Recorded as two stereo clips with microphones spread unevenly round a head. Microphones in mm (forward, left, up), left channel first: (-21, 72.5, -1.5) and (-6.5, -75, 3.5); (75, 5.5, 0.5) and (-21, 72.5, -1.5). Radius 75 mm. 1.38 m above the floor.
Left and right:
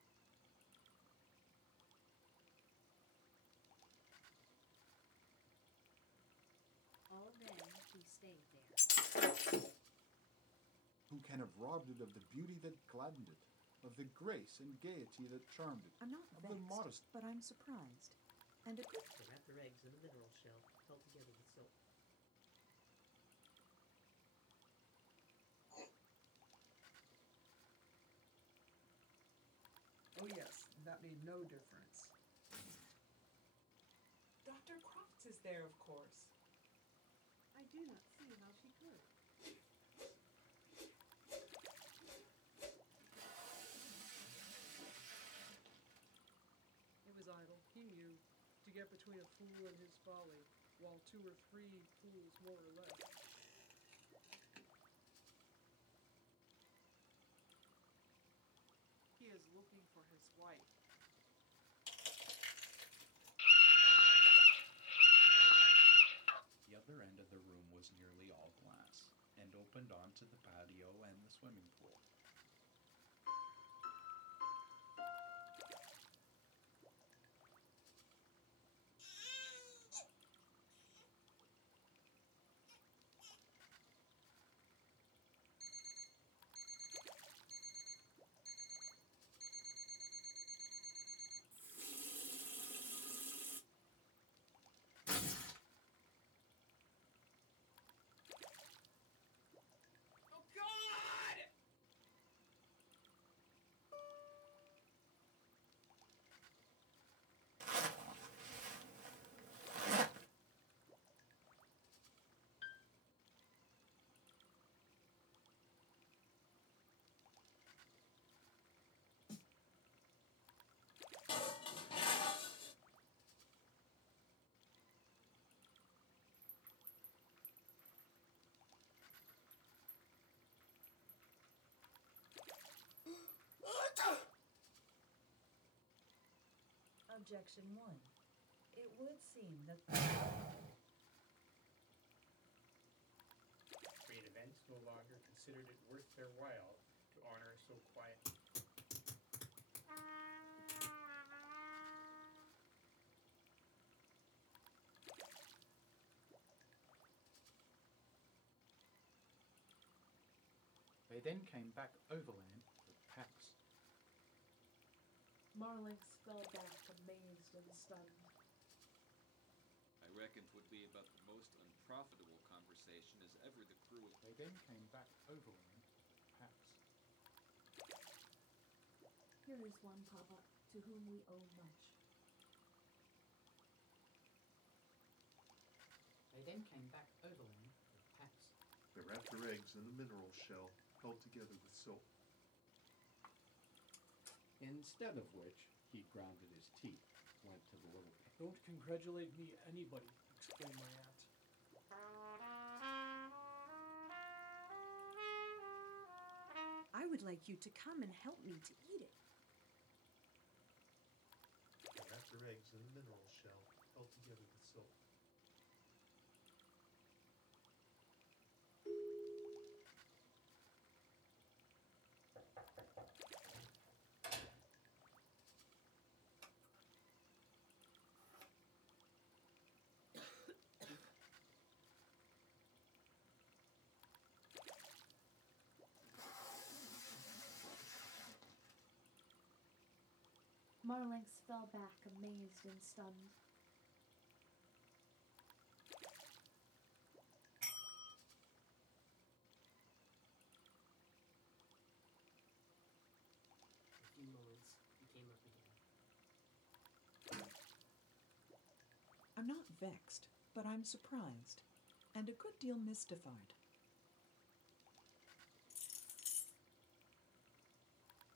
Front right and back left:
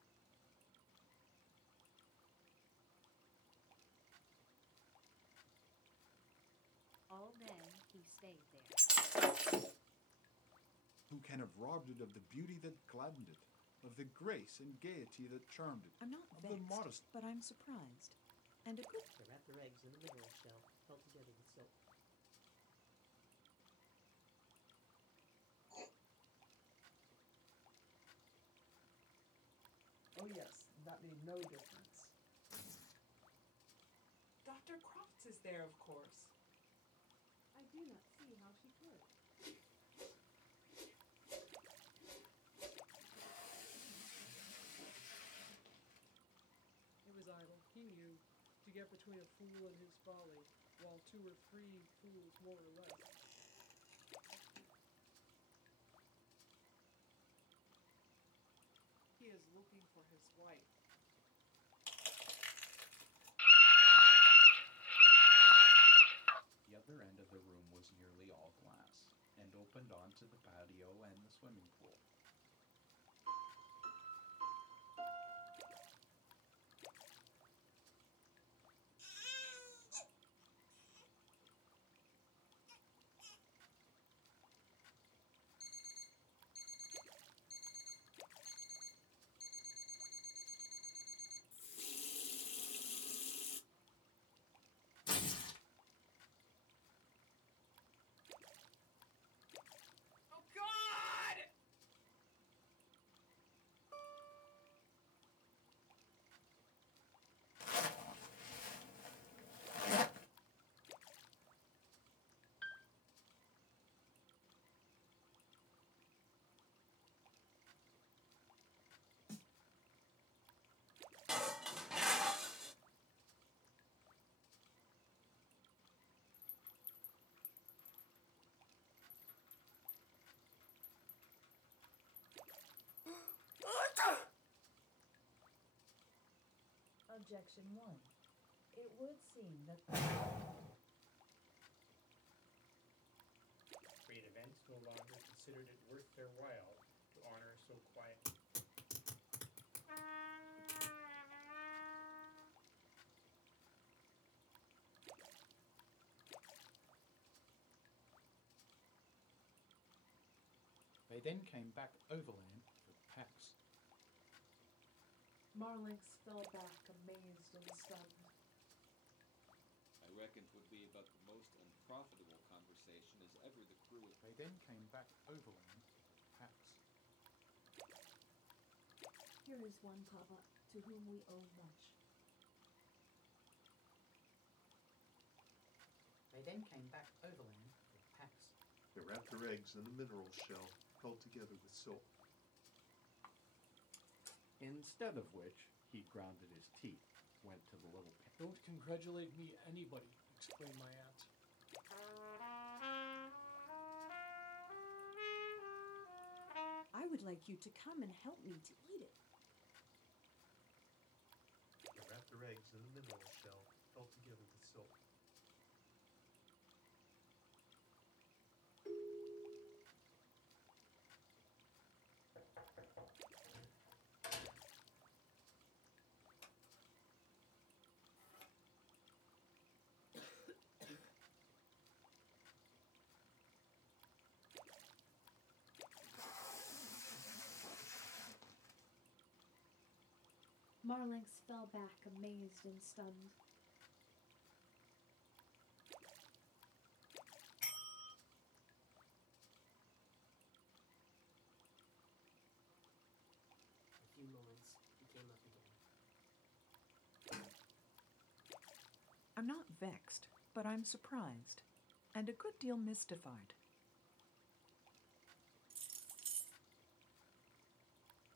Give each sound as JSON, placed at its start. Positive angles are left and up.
{"t": 7.1, "sound": "a woman speaking", "azimuth_deg": 65, "distance_m": 1.1}
{"t": 8.8, "sound": "breaking glass", "azimuth_deg": 65, "distance_m": 1.3}
{"t": 11.1, "sound": "a man speaking", "azimuth_deg": -20, "distance_m": 0.6}
{"t": 16.0, "sound": "a woman speaking", "azimuth_deg": -15, "distance_m": 0.5}
{"t": 19.2, "sound": "a man speaking", "azimuth_deg": 100, "distance_m": 0.7}
{"t": 25.7, "sound": "writing", "azimuth_deg": 25, "distance_m": 1.5}
{"t": 30.1, "sound": "a woman speaking", "azimuth_deg": -105, "distance_m": 1.2}
{"t": 32.5, "sound": "tearing paper", "azimuth_deg": 10, "distance_m": 0.8}
{"t": 34.5, "sound": "a woman speaking", "azimuth_deg": -30, "distance_m": 2.5}
{"t": 37.5, "sound": "a woman speaking", "azimuth_deg": -110, "distance_m": 0.6}
{"t": 39.4, "sound": "a whoosh", "azimuth_deg": 25, "distance_m": 3.0}
{"t": 42.9, "sound": "tape being pulled", "azimuth_deg": -45, "distance_m": 0.9}
{"t": 47.0, "sound": "a woman speaking", "azimuth_deg": -60, "distance_m": 0.7}
{"t": 53.2, "sound": "a squeak", "azimuth_deg": -20, "distance_m": 1.1}
{"t": 59.2, "sound": "a woman speaking", "azimuth_deg": -65, "distance_m": 0.9}
{"t": 61.9, "sound": "crushing", "azimuth_deg": 35, "distance_m": 2.5}
{"t": 63.4, "sound": "a scream", "azimuth_deg": 45, "distance_m": 0.7}
{"t": 66.7, "sound": "a man speaking", "azimuth_deg": -120, "distance_m": 0.9}
{"t": 73.3, "sound": "a piano", "azimuth_deg": 110, "distance_m": 1.2}
{"t": 79.0, "sound": "a baby crying", "azimuth_deg": 35, "distance_m": 2.5}
{"t": 85.6, "sound": "an alarm clock", "azimuth_deg": 10, "distance_m": 1.7}
{"t": 91.5, "sound": "a running tap", "azimuth_deg": -5, "distance_m": 0.9}
{"t": 93.7, "sound": "whispering", "azimuth_deg": 5, "distance_m": 2.0}
{"t": 95.1, "sound": "tearing paper", "azimuth_deg": 15, "distance_m": 1.3}
{"t": 100.3, "sound": "a shout", "azimuth_deg": 40, "distance_m": 2.0}
{"t": 103.9, "sound": "a guitar", "azimuth_deg": 35, "distance_m": 2.0}
{"t": 107.6, "sound": "a zipper", "azimuth_deg": -40, "distance_m": 1.1}
{"t": 112.6, "sound": "a piano", "azimuth_deg": 45, "distance_m": 0.7}
{"t": 119.3, "sound": "a snare drum", "azimuth_deg": 35, "distance_m": 2.0}
{"t": 121.3, "sound": "dishes clattering", "azimuth_deg": 60, "distance_m": 0.5}
{"t": 126.3, "sound": "a rattle", "azimuth_deg": 0, "distance_m": 0.6}
{"t": 133.1, "sound": "a sneeze", "azimuth_deg": 40, "distance_m": 1.0}
{"t": 137.1, "sound": "a woman speaking", "azimuth_deg": -110, "distance_m": 1.2}
{"t": 139.9, "sound": "a whoosh", "azimuth_deg": -115, "distance_m": 1.2}
{"t": 144.1, "sound": "a man speaking", "azimuth_deg": -50, "distance_m": 1.6}
{"t": 148.2, "sound": "tearing paper", "azimuth_deg": 25, "distance_m": 2.5}
{"t": 149.9, "sound": "a trumpet", "azimuth_deg": -15, "distance_m": 1.6}
{"t": 161.1, "sound": "a man speaking", "azimuth_deg": 0, "distance_m": 1.1}
{"t": 165.5, "sound": "a woman speaking", "azimuth_deg": 35, "distance_m": 1.9}
{"t": 170.0, "sound": "a man speaking", "azimuth_deg": -85, "distance_m": 0.8}
{"t": 174.2, "sound": "a man speaking", "azimuth_deg": 30, "distance_m": 1.0}
{"t": 179.5, "sound": "a woman speaking", "azimuth_deg": -5, "distance_m": 1.6}
{"t": 186.3, "sound": "a man speaking", "azimuth_deg": 35, "distance_m": 2.0}
{"t": 188.9, "sound": "a man speaking", "azimuth_deg": 25, "distance_m": 1.8}
{"t": 193.2, "sound": "a camera shutter", "azimuth_deg": 20, "distance_m": 1.0}
{"t": 194.6, "sound": "a man speaking", "azimuth_deg": 40, "distance_m": 0.9}
{"t": 198.4, "sound": "a man speaking", "azimuth_deg": 20, "distance_m": 1.1}
{"t": 201.9, "sound": "a trumpet", "azimuth_deg": -35, "distance_m": 0.9}
{"t": 206.9, "sound": "a woman speaking", "azimuth_deg": -75, "distance_m": 0.6}
{"t": 212.0, "sound": "a man speaking", "azimuth_deg": 30, "distance_m": 2.5}
{"t": 218.8, "sound": "a ringtone", "azimuth_deg": 35, "distance_m": 2.0}
{"t": 222.3, "sound": "knocking", "azimuth_deg": -30, "distance_m": 2.5}
{"t": 226.4, "sound": "scissors", "azimuth_deg": -30, "distance_m": 1.2}
{"t": 230.1, "sound": "a cough", "azimuth_deg": -55, "distance_m": 1.1}
{"t": 235.9, "sound": "tape being pulled", "azimuth_deg": 30, "distance_m": 0.7}
{"t": 240.8, "sound": "a woman speaking", "azimuth_deg": -10, "distance_m": 1.5}
{"t": 247.6, "sound": "a bell", "azimuth_deg": -35, "distance_m": 2.5}
{"t": 254.0, "sound": "a man speaking", "azimuth_deg": 25, "distance_m": 2.5}
{"t": 257.3, "sound": "a door slam", "azimuth_deg": -40, "distance_m": 2.5}
{"t": 259.4, "sound": "a woman speaking", "azimuth_deg": 40, "distance_m": 0.7}
{"t": 265.7, "sound": "keys jangling", "azimuth_deg": 130, "distance_m": 0.5}